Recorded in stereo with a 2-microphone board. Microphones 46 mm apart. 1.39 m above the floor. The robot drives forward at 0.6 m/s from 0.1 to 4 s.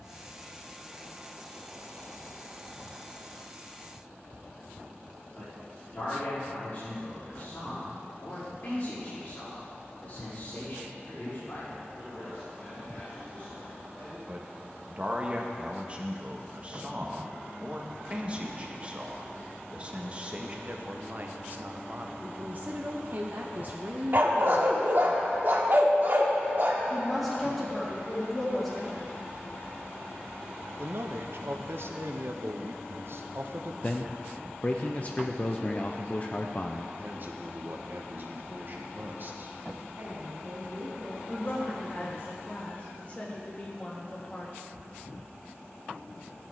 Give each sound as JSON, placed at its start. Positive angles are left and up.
{"t": 5.3, "sound": "a man speaking", "side_deg": 40, "distance_m": 3.5}
{"t": 12.0, "sound": "a man speaking", "side_deg": 40, "distance_m": 3.5}
{"t": 14.3, "sound": "a man speaking", "side_deg": -30, "distance_m": 1.2}
{"t": 20.7, "sound": "a man speaking", "side_deg": -40, "distance_m": 0.9}
{"t": 22.2, "sound": "a woman speaking", "side_deg": -40, "distance_m": 0.8}
{"t": 24.1, "sound": "a dog barking", "side_deg": -50, "distance_m": 1.3}
{"t": 26.9, "sound": "a woman speaking", "side_deg": 5, "distance_m": 2.0}
{"t": 30.8, "sound": "a man speaking", "side_deg": -60, "distance_m": 0.8}
{"t": 33.8, "sound": "a man speaking", "side_deg": 30, "distance_m": 0.6}
{"t": 37.0, "sound": "a man speaking", "side_deg": -45, "distance_m": 1.2}
{"t": 40.0, "sound": "a woman speaking", "side_deg": -50, "distance_m": 3.0}
{"t": 41.3, "sound": "a woman speaking", "side_deg": 35, "distance_m": 1.7}